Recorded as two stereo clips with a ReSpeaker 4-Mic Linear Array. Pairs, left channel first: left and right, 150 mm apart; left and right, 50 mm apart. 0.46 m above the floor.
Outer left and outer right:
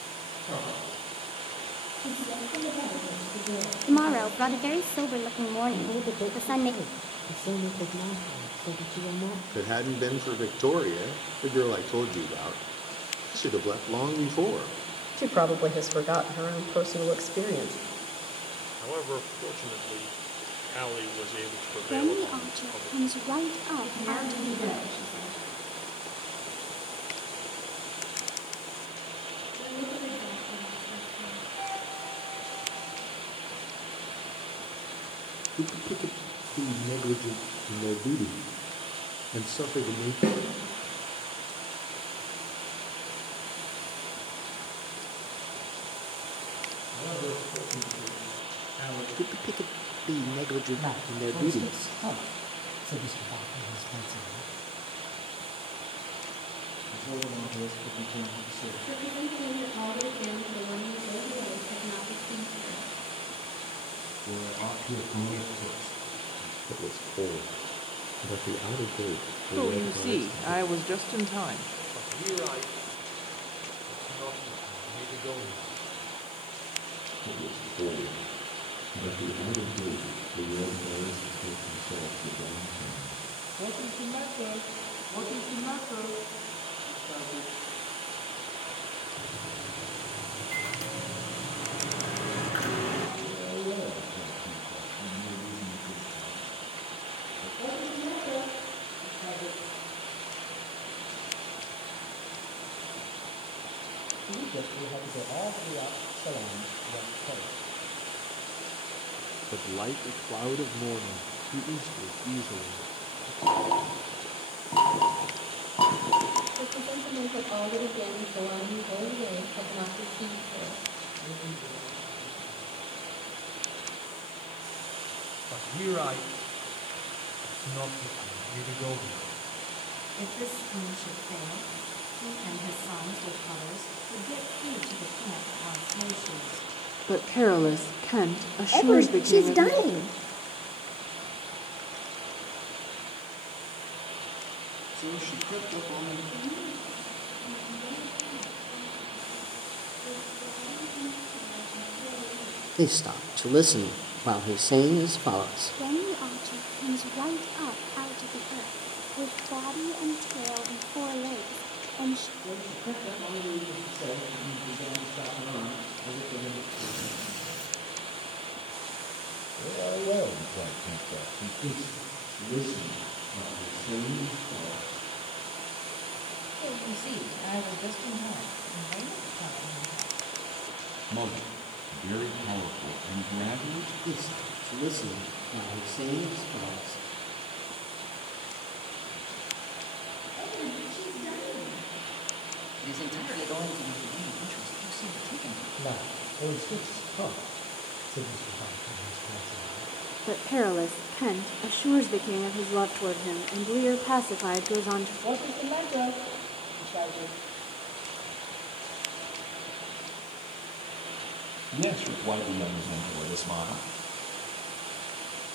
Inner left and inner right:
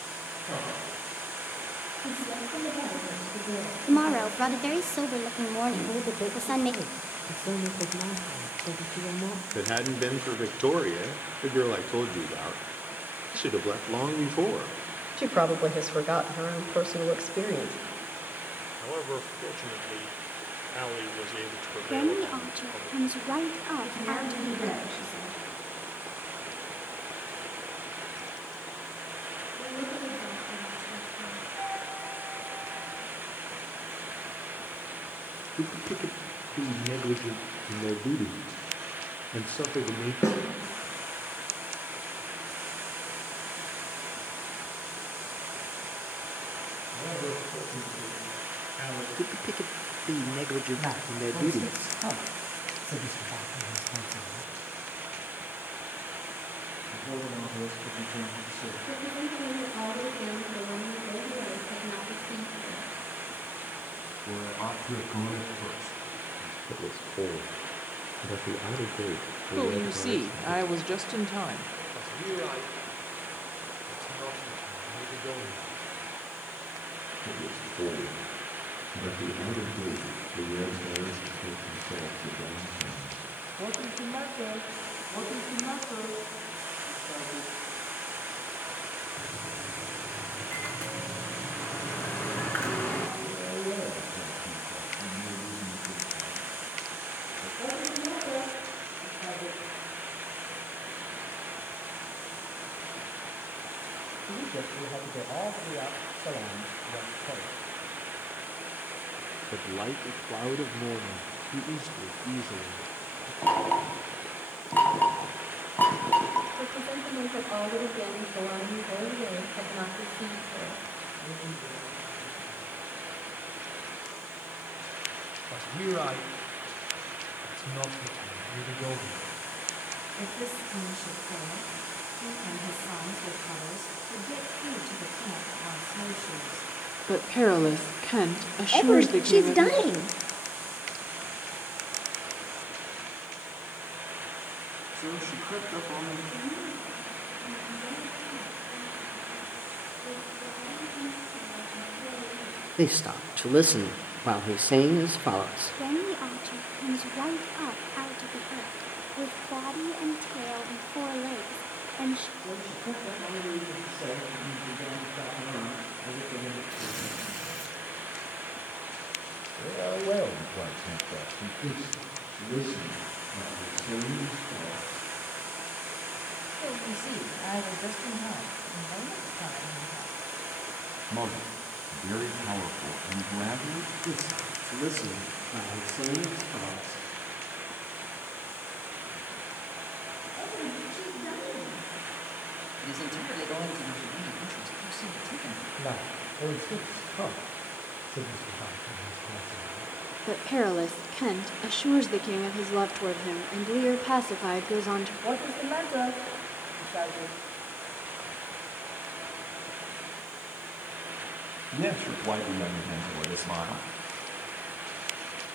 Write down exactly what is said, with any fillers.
Tomorrow brought a very sober-looking morning. The sun made... If it hadn't been for Victoria, the girl I told you about, I should have left long before. She probably has forgotten her own personal experience. However, fortunately, Allie was able to prevail upon the Archer comes right up after you go, she said. Who could pick up be negligent in their duty and suffer the nature? Who could pick up be negligent in their duties? Oh, said Mister Doctor responsible. I told him all those could be doing the same. But isn't all those things the woman who over those have not received them? We're off to a going first. It was cold, but the outer gate... Oh, you see, I was just in time. But you're right. It's not the time for me to go now. It was cold, but the outer gate, the red doors to take themselves to downtown. What is the matter? What is the matter? Shouted. We have to go all throughout Salon west coast. But like a cloud of morning, he eastward easily. The presentiment that all that again in Salon's old way had not deceived her. But you're right. It's not the time for me to go here. If this scheme should fail, he and his sons with colors would get through to the camp on snowshoes. But perilous, Kent assures the king. She's dying. So she crept up on him. They stopped to listen while he sang as follows. Then the Archer comes right up out of the earth, with body and tail and four legs. And she, well, she kept up on the reason to say and began to stop around as if they had experienced. Well, well, replied Pencroft. Because listen, not the same thought. Well, you can see, I was just in time. And they were talking about Mother, very powerful and gladly listen. Listen, now the same thoughts. It is entirely owing to the humane interest you seem to take in her. No, only six come, said Mister Doctor responsible. But perilous, Kent assures the king of his love toward him, and Lear, pacified, goes on to... What is the matter? He shouted. Yes, replied the young man with a smile.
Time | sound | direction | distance
0.5 | laughter | 30° left (ahead or behind) | 8 m
2.0 | a woman speaking | 50° left (ahead or behind) | 7 m
3.9 | a woman speaking | 10° left (ahead or behind) | 0.7 m
5.7 | a woman speaking | 40° left (ahead or behind) | 1.3 m
9.6 | a man speaking | 25° right (ahead or behind) | 1.2 m
15.2 | a woman speaking | 20° right (ahead or behind) | 1.6 m
18.8 | a man speaking | centre (ahead or behind) | 1.2 m
21.9 | a woman speaking | 30° right (ahead or behind) | 0.8 m
23.8 | a woman speaking | 5° left (ahead or behind) | 5.5 m
29.6 | a woman speaking | 80° left | 8.5 m
31.6 | a flute | 45° left (ahead or behind) | 5.5 m
35.5 | a man speaking | 30° left (ahead or behind) | 1.3 m
40.2 | a snare drum | 70° left (ahead or behind) | 3.5 m
46.9 | a man speaking | 35° left (ahead or behind) | 7 m
49.2 | a man speaking | 25° right (ahead or behind) | 0.7 m
50.8 | a man speaking | 35° right (ahead or behind) | 2.5 m
56.9 | a man speaking | 65° left (ahead or behind) | 7.5 m
58.9 | a woman speaking | 70° left (ahead or behind) | 6 m
64.3 | a man speaking | 65° left (ahead or behind) | 3.5 m
66.7 | a man speaking | 30° left (ahead or behind) | 1.2 m
69.6 | a woman speaking | 10° right (ahead or behind) | 0.7 m
71.9 | a man speaking | 10° right (ahead or behind) | 1.7 m
77.2 | a man speaking | 65° left (ahead or behind) | 8 m
83.6 | a woman speaking | 60° right (ahead or behind) | 4 m
85.1 | a woman speaking | 20° left (ahead or behind) | 4 m
89.2 | a microwave | 45° left (ahead or behind) | 5.5 m
93.2 | a man speaking | 65° left (ahead or behind) | 5.5 m
97.6 | a woman speaking | 80° left | 9.5 m
104.2 | a man speaking | 55° left (ahead or behind) | 2.0 m
109.5 | a man speaking | 5° left (ahead or behind) | 0.7 m
113.4 | knocking | 40° left (ahead or behind) | 3 m
116.6 | a woman speaking | 40° right (ahead or behind) | 2.5 m
121.2 | a man speaking | 45° left (ahead or behind) | 9.5 m
125.5 | a man speaking | 10° right (ahead or behind) | 3 m
130.2 | a woman speaking | centre (ahead or behind) | 4.5 m
137.1 | a woman speaking | 20° left (ahead or behind) | 0.8 m
138.7 | a woman speaking | 20° left (ahead or behind) | 0.8 m
144.9 | a man speaking | 60° right (ahead or behind) | 4 m
146.3 | a woman speaking | 50° left (ahead or behind) | 6.5 m
152.8 | a man speaking | 30° right (ahead or behind) | 0.8 m
155.8 | a woman speaking | 25° right (ahead or behind) | 0.7 m
162.4 | a man speaking | 10° left (ahead or behind) | 7.5 m
166.7 | tearing paper | 5° left (ahead or behind) | 5.5 m
169.6 | a man speaking | 55° left (ahead or behind) | 1.5 m
171.6 | a man speaking | 30° left (ahead or behind) | 7 m
176.6 | a woman speaking | 65° left (ahead or behind) | 2.5 m
181.1 | a man speaking | 65° right (ahead or behind) | 2.5 m
184.1 | a man speaking | 65° right (ahead or behind) | 4 m
190.3 | a woman speaking | 55° left (ahead or behind) | 6.5 m
192.8 | a man speaking | centre (ahead or behind) | 3.5 m
195.8 | a man speaking | 45° left (ahead or behind) | 1.7 m
200.3 | a woman speaking | 15° left (ahead or behind) | 0.8 m
205.2 | a woman speaking | 45° right (ahead or behind) | 3.5 m
211.7 | a man speaking | 45° right (ahead or behind) | 2.5 m